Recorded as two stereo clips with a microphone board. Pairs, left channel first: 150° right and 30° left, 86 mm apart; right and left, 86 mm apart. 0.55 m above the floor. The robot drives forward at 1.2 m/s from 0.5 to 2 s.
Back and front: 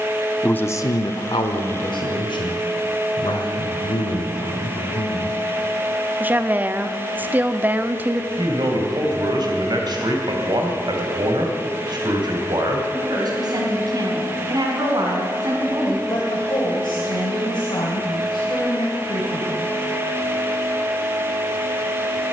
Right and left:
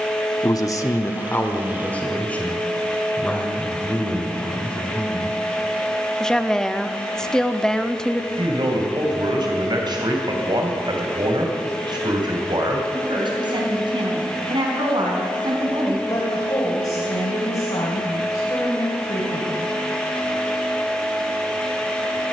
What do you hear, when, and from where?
0.4 s a man speaking: 85° right, 0.8 m; by 5.4 s 165° right, 1.9 m
6.2 s a woman speaking: 10° right, 0.8 m
8.4 s a man speaking: 60° left, 3 m
12.9 s a woman speaking: 65° left, 4.5 m
16.1 s a woman speaking: 120° right, 3 m